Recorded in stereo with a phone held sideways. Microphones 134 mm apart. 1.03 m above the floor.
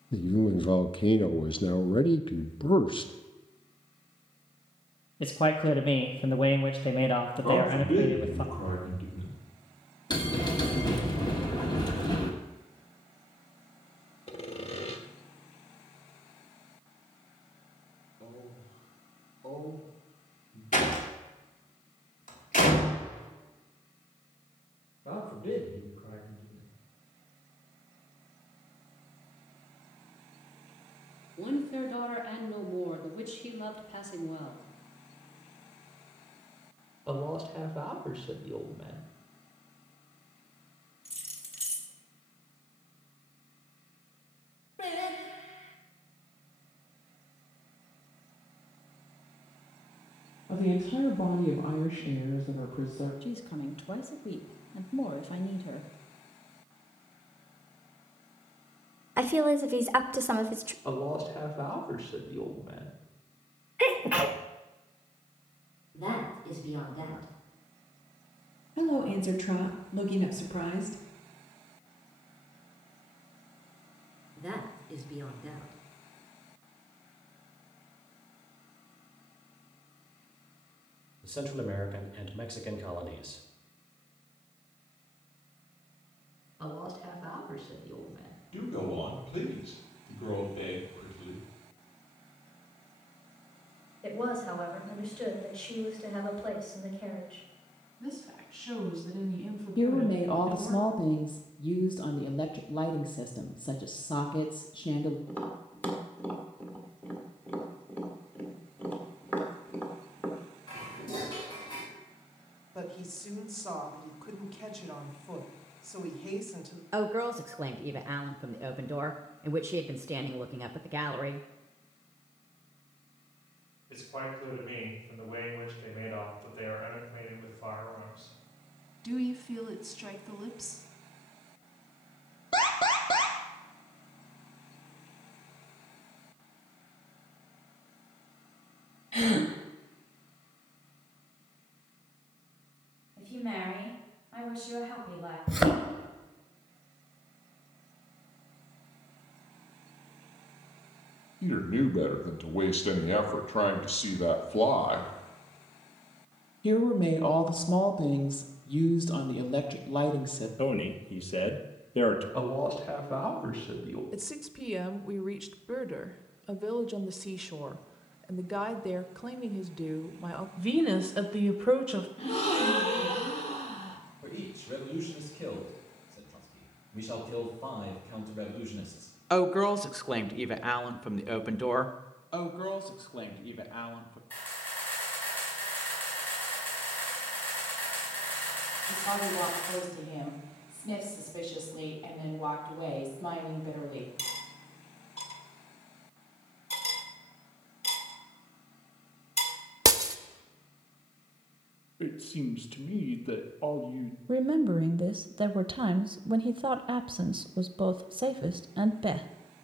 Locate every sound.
0.1 s a man speaking: 40° left (ahead or behind), 0.5 m
5.2 s a man speaking: 40° left (ahead or behind), 0.7 m
7.4 s a man speaking: 65° left (ahead or behind), 3 m
10.1 s a bell: 30° left (ahead or behind), 1.5 m
14.3 s sawing: 50° left (ahead or behind), 1.1 m
18.2 s a man speaking: 70° left (ahead or behind), 3 m
20.7 s a door slam: 85° left, 2 m
25.1 s a man speaking: 85° left, 3 m
31.4 s a woman speaking: 65° left (ahead or behind), 2 m
37.1 s a man speaking: 5° right (ahead or behind), 3 m
41.0 s keys jangling: 45° left (ahead or behind), 1.1 m
44.8 s singing: 60° left (ahead or behind), 1.4 m
50.5 s a woman speaking: 65° left (ahead or behind), 1.4 m
53.2 s a woman speaking: 50° left (ahead or behind), 1.2 m
59.2 s a woman speaking: 15° right (ahead or behind), 0.7 m
60.8 s a man speaking: 25° left (ahead or behind), 3 m
63.8 s a sneeze: 10° right (ahead or behind), 0.8 m
65.9 s a woman speaking: 40° left (ahead or behind), 3.5 m
68.8 s a woman speaking: 65° left (ahead or behind), 2 m
74.4 s a woman speaking: centre (ahead or behind), 2.5 m
81.2 s a man speaking: 5° left (ahead or behind), 1.2 m
86.6 s a man speaking: 5° right (ahead or behind), 4.5 m
88.5 s a man speaking: 55° left (ahead or behind), 5 m
94.0 s a woman speaking: 5° left (ahead or behind), 4.5 m
98.0 s a woman speaking: 5° left (ahead or behind), 6 m
99.8 s a woman speaking: 35° left (ahead or behind), 0.8 m
105.3 s tapping: 15° left (ahead or behind), 1.8 m
110.7 s dishes clattering: 35° left (ahead or behind), 6 m
112.8 s a woman speaking: 5° left (ahead or behind), 2 m
116.9 s a woman speaking: 20° right (ahead or behind), 0.6 m
123.9 s a man speaking: 35° left (ahead or behind), 5.5 m
129.0 s a woman speaking: centre (ahead or behind), 1.7 m
132.5 s an alarm: 35° left (ahead or behind), 1.3 m
139.1 s a gasp: 60° left (ahead or behind), 1.5 m
143.2 s a woman speaking: 5° left (ahead or behind), 4.5 m
145.5 s a thud: centre (ahead or behind), 2.5 m
151.4 s a man speaking: 50° left (ahead or behind), 1.2 m
156.6 s a woman speaking: 40° left (ahead or behind), 1.2 m
160.6 s a man speaking: 50° left (ahead or behind), 1.1 m
162.3 s a man speaking: 10° left (ahead or behind), 2.5 m
164.1 s a woman speaking: 5° right (ahead or behind), 0.8 m
170.6 s a woman speaking: 10° right (ahead or behind), 0.8 m
172.2 s a gasp: 50° left (ahead or behind), 1.4 m
174.2 s a man speaking: 25° left (ahead or behind), 5 m
179.3 s a woman speaking: centre (ahead or behind), 0.7 m
182.3 s a woman speaking: 40° left (ahead or behind), 1.2 m
184.3 s a camera shutter: 15° left (ahead or behind), 4 m
188.9 s a woman speaking: 40° left (ahead or behind), 6 m
194.2 s cutlery clinking: 55° left (ahead or behind), 1.2 m
199.8 s breaking glass: 25° right (ahead or behind), 0.6 m
202.0 s a man speaking: 50° left (ahead or behind), 1.1 m
204.3 s a woman speaking: 40° right (ahead or behind), 0.6 m